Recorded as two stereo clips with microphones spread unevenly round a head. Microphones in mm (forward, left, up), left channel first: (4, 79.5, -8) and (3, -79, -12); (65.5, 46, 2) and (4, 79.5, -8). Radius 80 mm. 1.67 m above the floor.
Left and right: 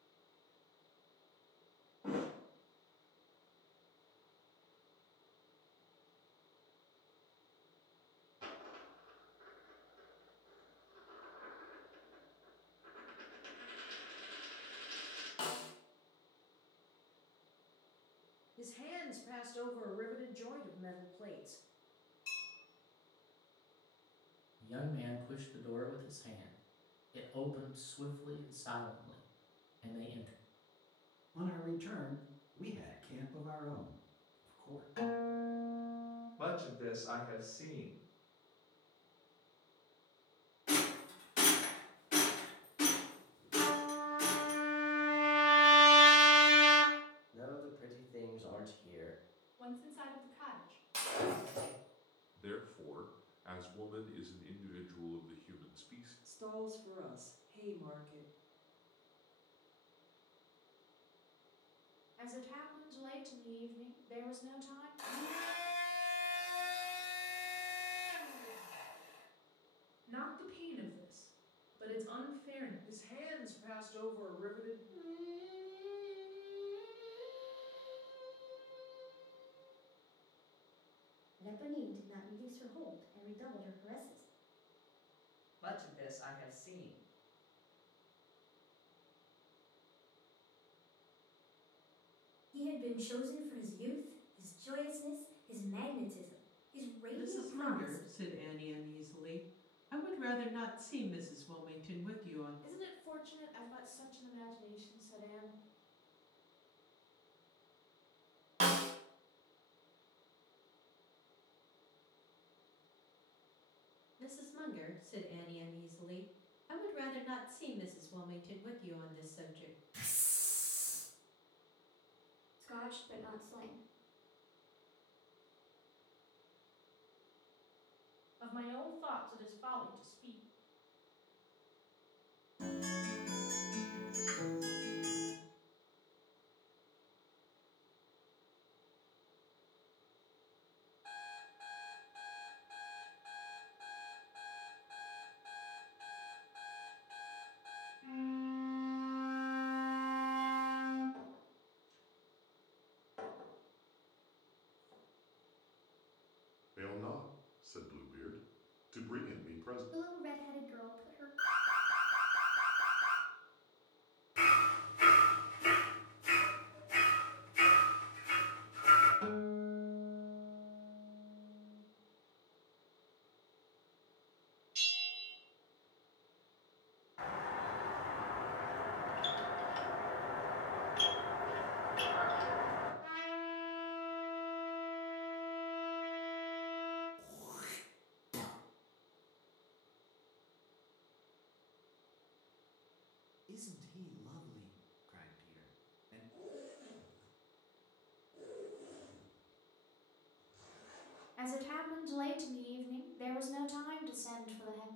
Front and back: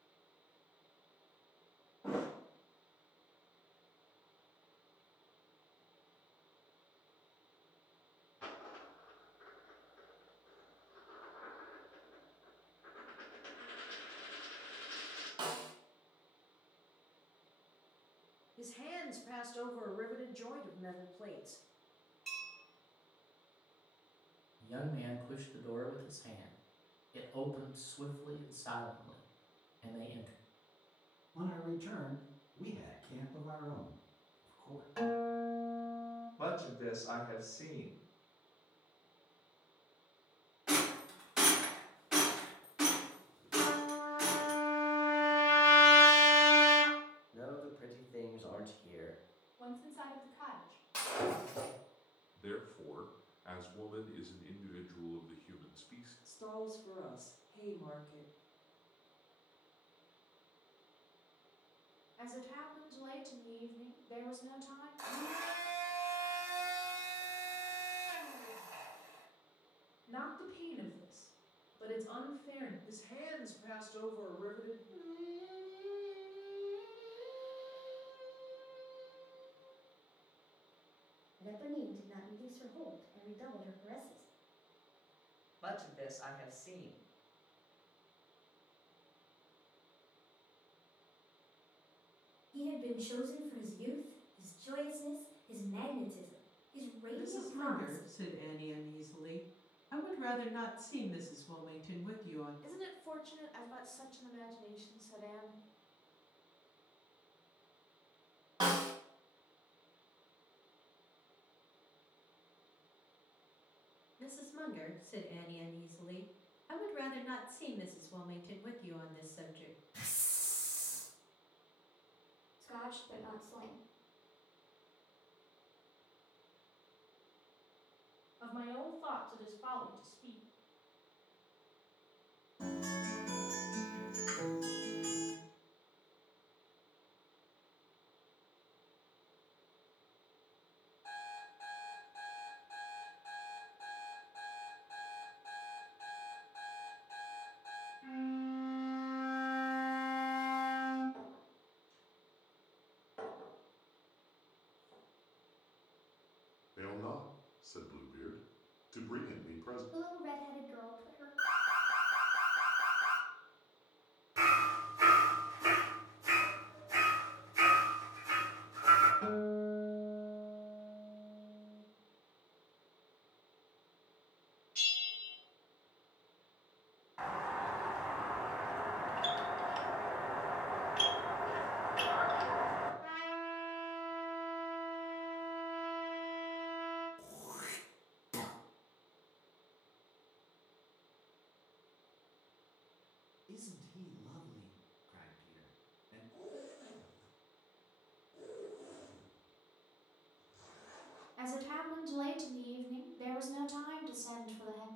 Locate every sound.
2.0 s a thud: 10° right, 0.9 m
8.4 s a dropped coin: 65° right, 1.2 m
15.4 s a snare drum: 145° left, 0.5 m
18.6 s a woman speaking: 35° left, 0.5 m
22.3 s a bell: 45° left, 0.9 m
24.6 s a man speaking: 20° left, 1.6 m
31.3 s a man speaking: 175° right, 1.8 m
35.0 s a guitar: 65° left, 1.2 m
36.4 s a woman speaking: 10° left, 1.3 m
40.7 s a rattle: 65° left, 1.5 m
43.6 s a trumpet: 165° right, 0.9 m
47.3 s a man speaking: 25° left, 0.8 m
49.6 s a woman speaking: straight ahead, 1.8 m
50.9 s breaking glass: 85° right, 1.2 m
52.4 s a man speaking: 15° right, 0.5 m
56.2 s a woman speaking: 40° right, 0.7 m
62.2 s a woman speaking: straight ahead, 1.3 m
65.0 s a blender: 115° left, 0.7 m
70.1 s a woman speaking: 65° right, 0.9 m
72.8 s a woman speaking: 15° left, 1.5 m
74.9 s singing: 150° right, 1.2 m
81.4 s a woman speaking: 150° right, 1.3 m
85.6 s a woman speaking: 60° left, 1.3 m
92.5 s a woman speaking: 165° right, 1.4 m
97.2 s a woman speaking: 5° left, 1.8 m
102.6 s a woman speaking: 45° left, 1.1 m
108.6 s a snare drum: 145° right, 0.5 m
114.2 s a woman speaking: 35° left, 1.1 m
119.9 s a hiss: 110° right, 1.2 m
122.6 s a woman speaking: 85° right, 1.0 m
128.4 s a woman speaking: 130° right, 1.5 m
132.6 s a guitar: 105° right, 1.4 m
141.0 s an alarm clock: 10° left, 1.9 m
148.0 s a flute: 60° left, 2.0 m
151.1 s a clink: straight ahead, 0.8 m
156.8 s a man speaking: 10° right, 0.9 m
159.9 s a woman speaking: 125° right, 0.8 m
161.4 s an alarm: 20° left, 1.2 m
164.4 s hammering: 115° left, 0.7 m
169.2 s a guitar: 75° right, 0.5 m
174.8 s a bell: 85° right, 1.3 m
177.2 s a doorbell: 80° left, 0.9 m
183.0 s a trumpet: 60° right, 0.8 m
187.2 s throat clearing: 20° left, 0.6 m
193.5 s a man speaking: 160° right, 0.5 m
196.3 s a zipper: 20° right, 0.9 m
201.4 s a woman speaking: 165° left, 0.7 m